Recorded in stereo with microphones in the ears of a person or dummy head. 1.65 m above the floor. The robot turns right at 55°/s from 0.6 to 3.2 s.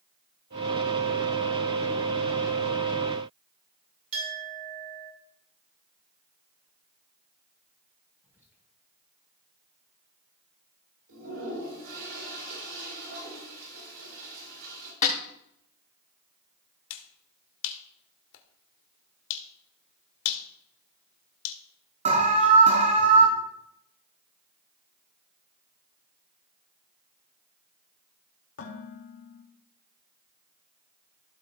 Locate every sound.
4.1 s a clink: 80° right, 3.5 m
8.2 s whispering: 15° right (ahead or behind), 5 m
11.1 s a toilet flushing: 65° right (ahead or behind), 3 m
15.0 s a snare drum: 40° left (ahead or behind), 3 m
16.9 s a finger snap: 70° left (ahead or behind), 1.4 m
22.1 s an alarm: 35° right (ahead or behind), 1.8 m
28.6 s dishes clattering: 60° left (ahead or behind), 2 m